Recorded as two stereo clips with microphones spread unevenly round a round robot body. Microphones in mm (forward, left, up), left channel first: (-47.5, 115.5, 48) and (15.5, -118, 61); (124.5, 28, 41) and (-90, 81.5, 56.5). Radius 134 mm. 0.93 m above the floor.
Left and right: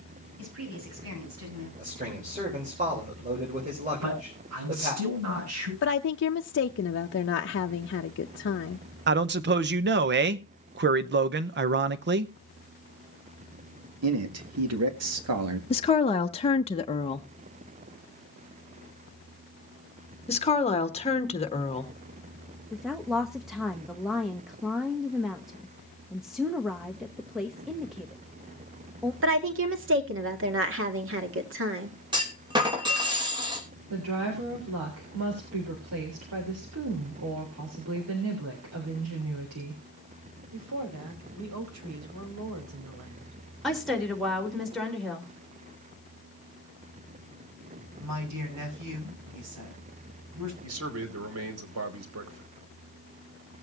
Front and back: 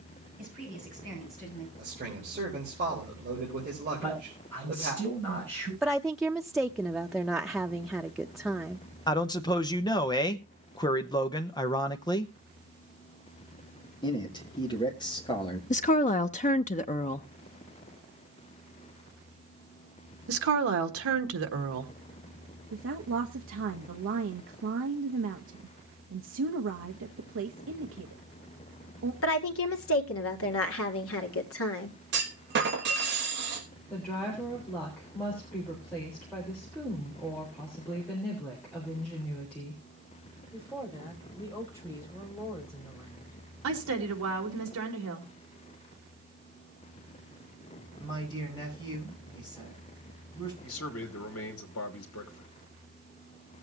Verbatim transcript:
His previous experience didn't. A string of servants followed, loaded with his luggage. But I'm still not sure. But I think you're mistaken about their not having had a good time. I don't suppose you know, eh? Queried Logan, ironically. In it, he directs Scholar. Miss Carlyle turned to the Earl. Miss Carlyle turned to the Earl. Without loss of time, the lion climbed the mountain and soon arrived at the place indicated. Oh, but I think you're mistaken about their not having had a good time. The driver of luck must be replaced by the spoon, or possibly the niblick of ingenuity. Before that, the oak trees were lords in the land. I studied a while with Mister Underhill. My dear nephew, he said. First, he surveyed the remains of Bobby's breakfast.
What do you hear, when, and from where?
0.4 s a woman speaking: 110° right, 10 m; by 1.7 s 100° right, 9.5 m
1.8 s a man speaking: 135° right, 4 m
4.0 s a man speaking: 95° right, 10 m
5.8 s a woman speaking: 75° left, 0.7 m
9.1 s a man speaking: 70° right, 0.8 m
14.0 s a man speaking: 85° right, 2.0 m
15.7 s a woman speaking: 40° left, 0.7 m
20.3 s a woman speaking: 165° left, 1.5 m
22.7 s a woman speaking: 165° right, 1.0 m
29.2 s a woman speaking: 35° right, 2 m
32.1 s a clunk: 150° right, 3 m
33.9 s a woman speaking: 100° right, 4 m
40.5 s a woman speaking: 95° right, 4.5 m
43.6 s a woman speaking: 165° right, 3.5 m
48.0 s a man speaking: 90° right, 6.5 m
50.6 s a man speaking: 45° right, 2.5 m